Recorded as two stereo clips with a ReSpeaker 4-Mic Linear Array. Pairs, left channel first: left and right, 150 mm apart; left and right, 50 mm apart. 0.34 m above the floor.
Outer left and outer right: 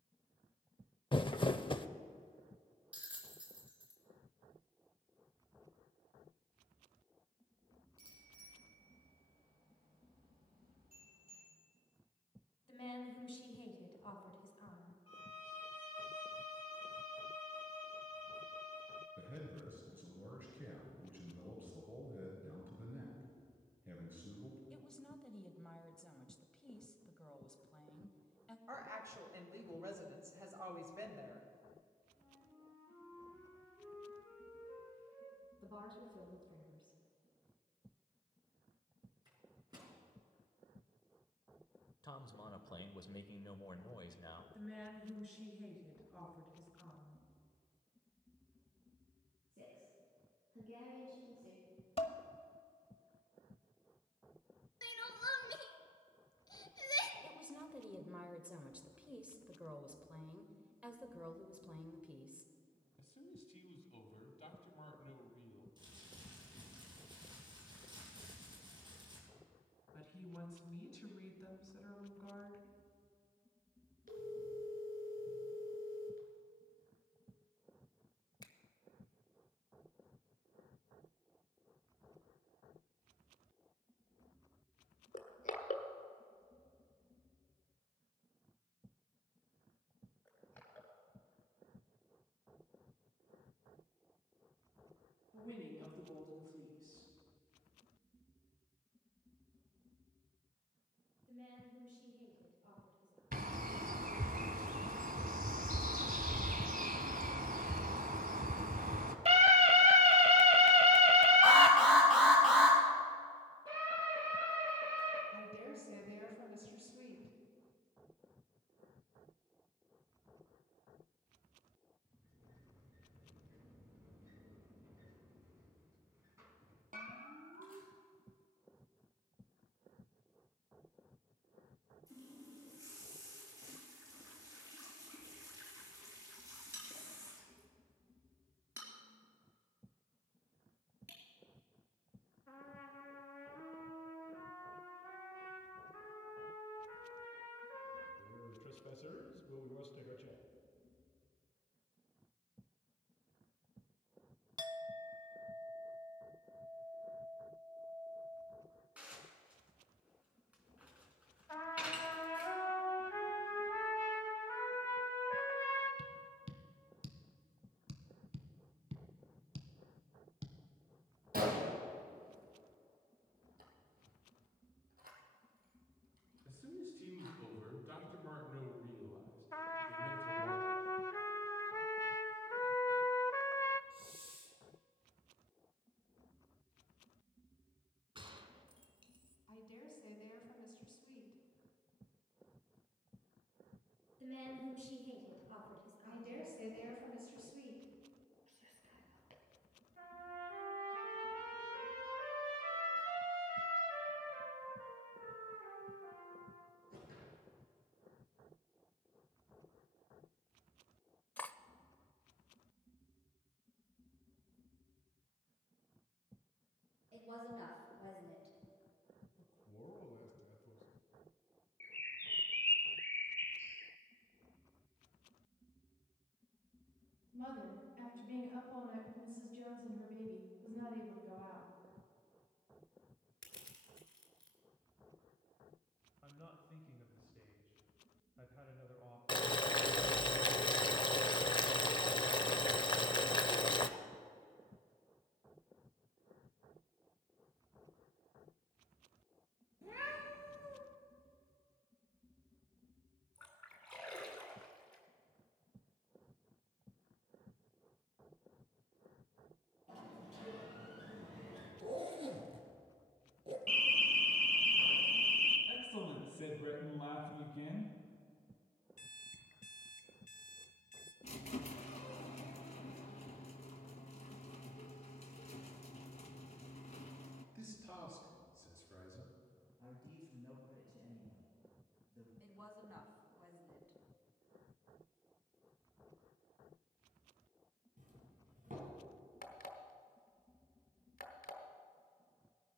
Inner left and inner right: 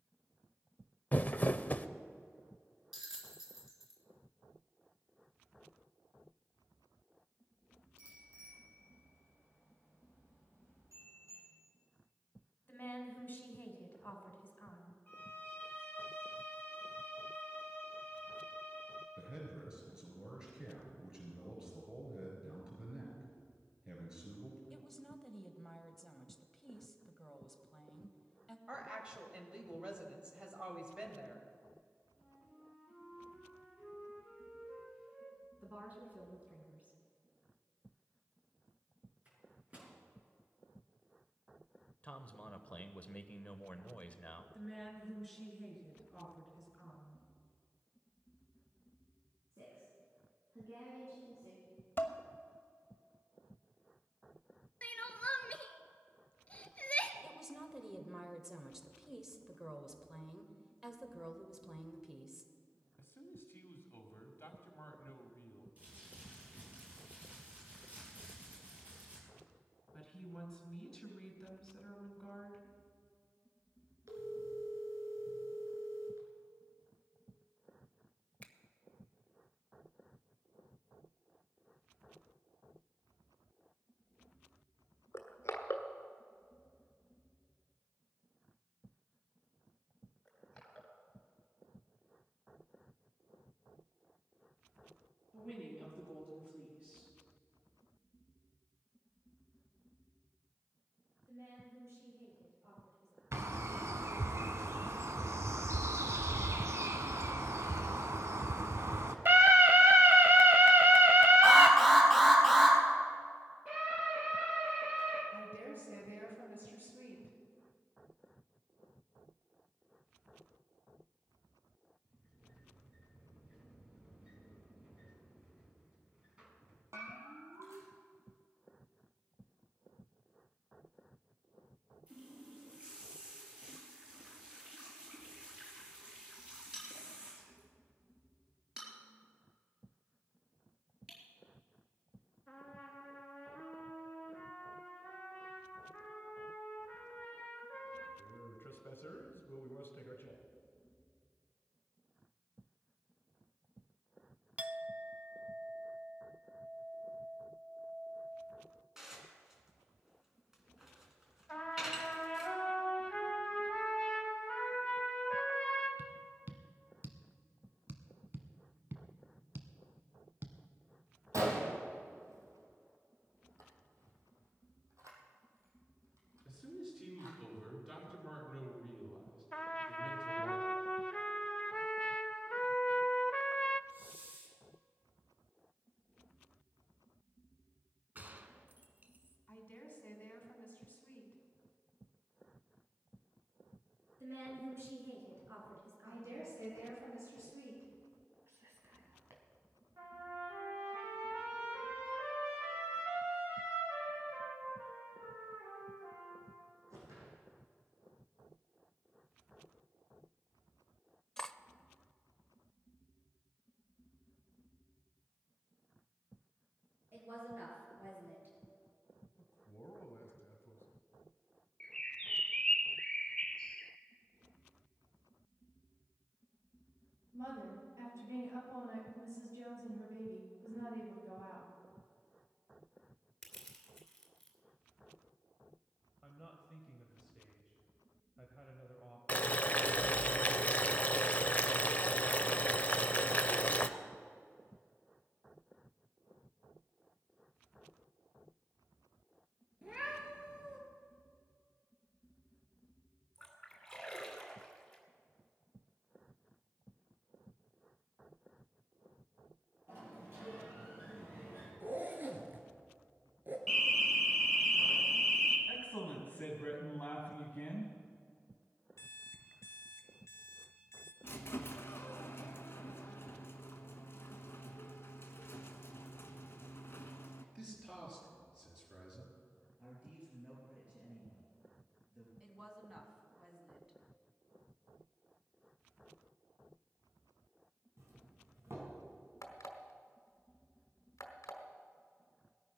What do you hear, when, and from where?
1.1 s crumpling: 35° left (ahead or behind), 0.6 m
2.9 s a bell: 10° right (ahead or behind), 2.5 m
8.0 s a bicycle bell: 80° right, 7 m
12.7 s a woman speaking: 35° left (ahead or behind), 3 m
15.1 s a violin: 30° left (ahead or behind), 3.5 m
19.2 s a man speaking: 15° right (ahead or behind), 4.5 m
24.7 s a woman speaking: 5° left (ahead or behind), 1.6 m
28.7 s a woman speaking: 20° right (ahead or behind), 2 m
32.1 s a flute: 25° right (ahead or behind), 8 m
35.6 s a woman speaking: 30° right (ahead or behind), 4 m
39.2 s a microwave: 30° right (ahead or behind), 4.5 m
42.0 s a man speaking: 30° left (ahead or behind), 1.0 m
44.5 s a woman speaking: 5° right (ahead or behind), 6 m
49.5 s a woman speaking: 70° right (ahead or behind), 4.5 m
52.0 s dishes clattering: 40° left (ahead or behind), 1.1 m
54.8 s crying: 30° left (ahead or behind), 0.8 m
57.2 s a woman speaking: 10° right (ahead or behind), 1.4 m
63.0 s a man speaking: 45° left (ahead or behind), 1.8 m
65.8 s crumpling: 30° right (ahead or behind), 4.5 m
69.9 s a woman speaking: 5° left (ahead or behind), 3.5 m
74.1 s a phone ringing: 75° right (ahead or behind), 3 m
78.4 s a finger snap: 30° left (ahead or behind), 0.9 m
85.1 s crushing: 60° left (ahead or behind), 1.3 m
90.2 s crushing: 10° left (ahead or behind), 4 m
95.3 s a woman speaking: 25° right (ahead or behind), 7 m
101.3 s a woman speaking: 60° right (ahead or behind), 7 m
103.3 s a bird: 65° right (ahead or behind), 1.1 m
109.2 s a scream: 45° right (ahead or behind), 1.4 m
111.4 s an alarm: 5° right (ahead or behind), 6 m
113.7 s a scream: 35° right (ahead or behind), 8 m
115.3 s a woman speaking: 40° right (ahead or behind), 5 m
122.0 s a sliding door: 20° right (ahead or behind), 3.5 m
126.9 s a bell: 65° right (ahead or behind), 3.5 m
132.1 s a running tap: 25° right (ahead or behind), 5 m
136.7 s a bell: 15° right (ahead or behind), 4.5 m
142.5 s a trumpet: 20° left (ahead or behind), 3 m
148.2 s a man speaking: 45° left (ahead or behind), 2 m
154.6 s a clink: 30° right (ahead or behind), 0.5 m
159.0 s dishes clattering: 10° right (ahead or behind), 2.5 m
161.5 s a trumpet: 15° left (ahead or behind), 2.5 m
166.0 s tapping: 45° right (ahead or behind), 1.1 m
171.3 s a gunshot: 75° right (ahead or behind), 2.5 m
176.4 s a man speaking: 15° right (ahead or behind), 5 m
179.5 s a trumpet: 20° left (ahead or behind), 0.5 m
183.9 s a hiss: 40° right (ahead or behind), 2.5 m
188.2 s a gunshot: 35° right (ahead or behind), 1.0 m
189.5 s a woman speaking: 35° left (ahead or behind), 3 m
194.2 s a woman speaking: 55° right (ahead or behind), 4.5 m
196.0 s a woman speaking: 80° right, 7.5 m
198.5 s whispering: 55° right (ahead or behind), 2.5 m
200.0 s a trumpet: 65° right (ahead or behind), 6.5 m
206.9 s a whoosh: 80° right, 5 m
211.4 s cutlery clinking: 10° left (ahead or behind), 0.5 m
217.1 s a woman speaking: 45° right (ahead or behind), 7 m
219.4 s a man speaking: 55° left (ahead or behind), 1.9 m
221.8 s a bird: 15° left (ahead or behind), 1.0 m
227.3 s a woman speaking: 75° right (ahead or behind), 6.5 m
233.4 s crushing: 5° left (ahead or behind), 2.5 m
236.2 s a man speaking: 10° right (ahead or behind), 1.6 m
239.3 s boiling: 30° left (ahead or behind), 0.6 m
249.8 s a cat meowing: 20° right (ahead or behind), 3 m
253.3 s a splash: 5° left (ahead or behind), 2.5 m
259.9 s a sliding door: 50° right (ahead or behind), 8 m
261.8 s a zipper: 40° right (ahead or behind), 1.9 m
263.7 s an alarm: 5° left (ahead or behind), 3 m
265.7 s a man speaking: 40° left (ahead or behind), 3 m
269.0 s an alarm clock: 60° left (ahead or behind), 2 m
271.2 s a squeak: 50° left (ahead or behind), 1.2 m
277.6 s a man speaking: 15° right (ahead or behind), 4.5 m
279.8 s a man speaking: 25° right (ahead or behind), 5 m
282.4 s a woman speaking: 15° right (ahead or behind), 3 m
288.0 s a doorbell: 65° right (ahead or behind), 3.5 m
289.4 s an alarm clock: 80° left, 1.5 m